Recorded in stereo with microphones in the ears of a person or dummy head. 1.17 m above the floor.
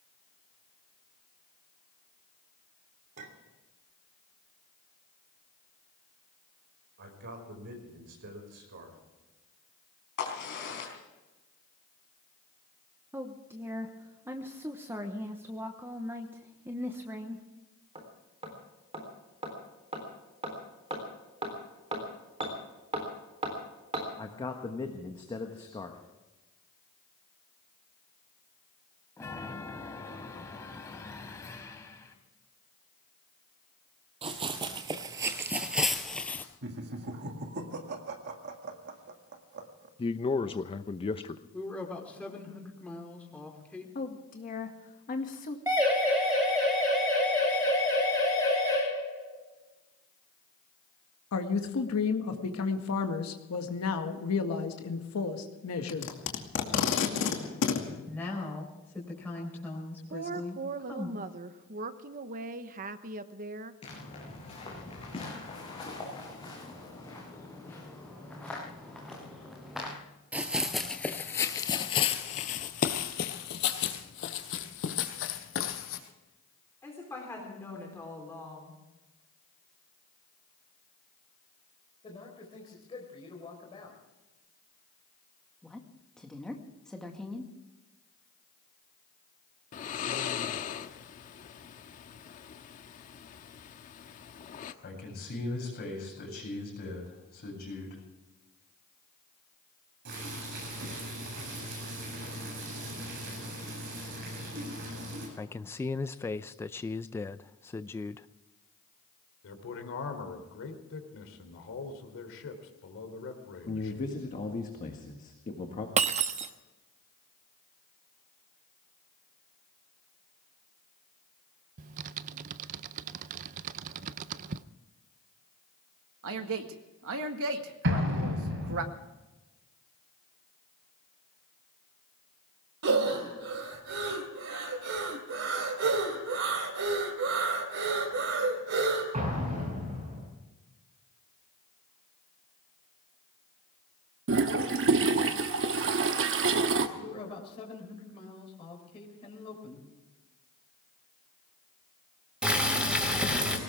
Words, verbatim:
I've got the mitten instead of the scarf. Oh dear, I'm so sorry he has to walk all night in this rain. I've got the mitten instead of the scarf. He ignores what happened yesterday. We were about seven hundred miles off Cape. Oh dear, I'm so... Our youthful dream of becoming farmers was now realized in fullest measure. Now, said the kind tones briskly, poor, poor little mother, working away, happy up there. As if I hadn't known it all along. The doctor thinks it's good for you to walk about. What? To dinner? Said D'Artagnan. I can see in his face that she is dead, said Jude. I can see in his face that she is dead, said Jude. They're putting armor of great thickness in the hulls of their ships below the reparator. When you've visited all these places, it will probably... Iron Gate! Iron Gate! Crap. seven hundred miles off Cape Henlopen.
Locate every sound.
3.2 s a clink: 50° right (ahead or behind), 2.5 m
7.0 s a man speaking: 60° right (ahead or behind), 6 m
10.2 s a crack: 55° left (ahead or behind), 4 m
13.1 s a woman speaking: 10° right (ahead or behind), 1.1 m
17.9 s hammering: 25° right (ahead or behind), 4 m
24.2 s a man speaking: 20° left (ahead or behind), 1.4 m
29.2 s a chime: 15° left (ahead or behind), 2 m
34.2 s running footsteps: 30° right (ahead or behind), 1.8 m; by 36.5 s 10° left (ahead or behind), 1.4 m
36.6 s laughter: 50° right (ahead or behind), 2 m
40.0 s a man speaking: 25° left (ahead or behind), 1.0 m
41.5 s a man speaking: 5° left (ahead or behind), 4 m
44.0 s a woman speaking: 35° left (ahead or behind), 2 m
45.7 s a siren: 10° right (ahead or behind), 8 m; by 48.8 s 20° left (ahead or behind), 10 m
51.3 s a woman speaking: 75° left (ahead or behind), 1.9 m
55.9 s tape being pulled: 60° left (ahead or behind), 2.5 m
58.1 s a woman speaking: 10° left (ahead or behind), 4.5 m
60.1 s a woman speaking: 40° right (ahead or behind), 1.1 m
63.8 s footsteps: 30° left (ahead or behind), 8.5 m; by 70.0 s 5° right (ahead or behind), 5.5 m
70.3 s running footsteps: 10° right (ahead or behind), 1.3 m; by 76.0 s 70° left (ahead or behind), 3 m
76.8 s a woman speaking: 10° left (ahead or behind), 3.5 m
82.0 s a man speaking: 25° left (ahead or behind), 4.5 m
85.6 s a woman speaking: centre (ahead or behind), 1.9 m
89.7 s snoring: 40° left (ahead or behind), 1.1 m
94.8 s a man speaking: 50° left (ahead or behind), 8 m
100.0 s boiling: 60° right (ahead or behind), 8.5 m
105.4 s a man speaking: 10° left (ahead or behind), 0.6 m
109.4 s a man speaking: 70° left (ahead or behind), 3.5 m
113.7 s a man speaking: 35° left (ahead or behind), 1.9 m
116.0 s breaking glass: 35° right (ahead or behind), 0.7 m
121.8 s typing on a keyboard: 40° right (ahead or behind), 0.5 m
126.2 s a man speaking: 70° right (ahead or behind), 1.7 m
127.8 s an explosion: 65° right (ahead or behind), 6.5 m
132.8 s breathing: 80° right, 3 m
139.1 s an explosion: 30° right (ahead or behind), 8 m
144.3 s a toilet flushing: 65° right (ahead or behind), 1.1 m
147.0 s a man speaking: 30° left (ahead or behind), 4.5 m
152.4 s boiling: 5° right (ahead or behind), 4.5 m